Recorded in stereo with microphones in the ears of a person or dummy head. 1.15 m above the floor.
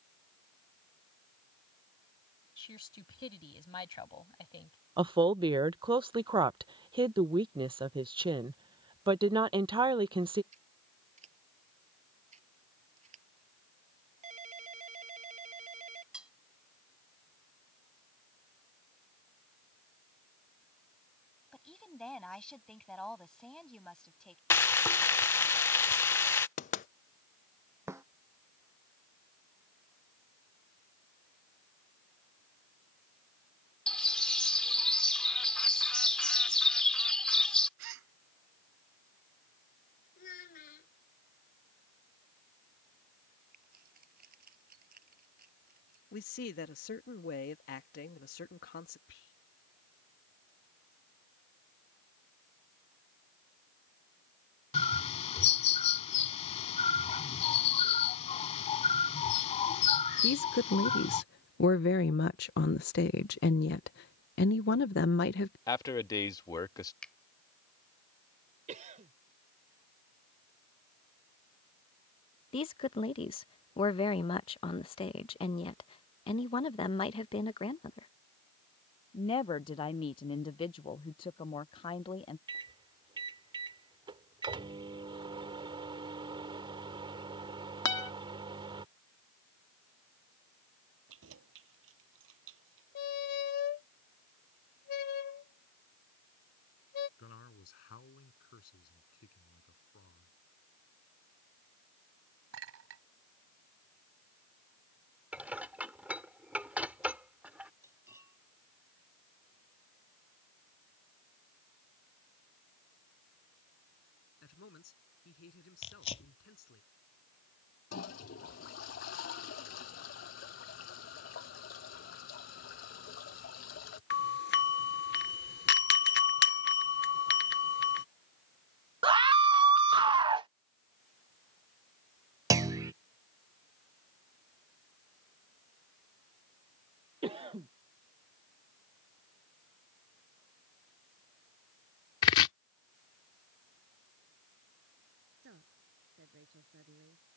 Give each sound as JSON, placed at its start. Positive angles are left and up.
{"t": 2.6, "sound": "a woman speaking", "side_deg": 35}
{"t": 5.0, "sound": "a woman speaking", "side_deg": -20}
{"t": 10.5, "sound": "scissors", "side_deg": -30}
{"t": 14.2, "sound": "a ringtone", "side_deg": -35}
{"t": 16.1, "sound": "cutlery clinking", "side_deg": 0}
{"t": 21.5, "sound": "a woman speaking", "side_deg": 5}
{"t": 24.5, "sound": "frying", "side_deg": 15}
{"t": 26.6, "sound": "knocking", "side_deg": 50}
{"t": 27.9, "sound": "a snare drum", "side_deg": -5}
{"t": 33.9, "sound": "a bird", "side_deg": 10}
{"t": 37.8, "sound": "a gasp", "side_deg": -65}
{"t": 40.2, "sound": "a child speaking", "side_deg": 55}
{"t": 43.5, "sound": "keys jangling", "side_deg": -40}
{"t": 46.1, "sound": "a man speaking", "side_deg": 60}
{"t": 49.1, "sound": "whispering", "side_deg": 65}
{"t": 54.7, "sound": "a bird", "side_deg": 45}
{"t": 60.2, "sound": "a woman speaking", "side_deg": 60}
{"t": 65.7, "sound": "a man speaking", "side_deg": 25}
{"t": 67.0, "sound": "a finger snap", "side_deg": 10}
{"t": 68.7, "sound": "a cough", "side_deg": -40}
{"t": 72.5, "sound": "a woman speaking", "side_deg": 35}
{"t": 79.1, "sound": "a woman speaking", "side_deg": 35}
{"t": 82.5, "sound": "a microwave", "side_deg": -20}
{"t": 87.8, "sound": "a guitar", "side_deg": 30}
{"t": 91.1, "sound": "keys jangling", "side_deg": -80}
{"t": 93.0, "sound": "a squeak", "side_deg": 60}
{"t": 97.2, "sound": "a man speaking", "side_deg": 70}
{"t": 102.5, "sound": "a clink", "side_deg": -80}
{"t": 105.3, "sound": "dishes clattering", "side_deg": 0}
{"t": 107.8, "sound": "cutlery clinking", "side_deg": -5}
{"t": 114.4, "sound": "a man speaking", "side_deg": 75}
{"t": 115.8, "sound": "tearing paper", "side_deg": 40}
{"t": 117.9, "sound": "a toilet flushing", "side_deg": 65}
{"t": 124.1, "sound": "a doorbell", "side_deg": 50}
{"t": 129.0, "sound": "a scream", "side_deg": -20}
{"t": 132.5, "sound": "a clunk", "side_deg": -20}
{"t": 137.2, "sound": "a cough", "side_deg": -20}
{"t": 142.2, "sound": "chopping", "side_deg": 25}
{"t": 145.4, "sound": "a woman speaking", "side_deg": -75}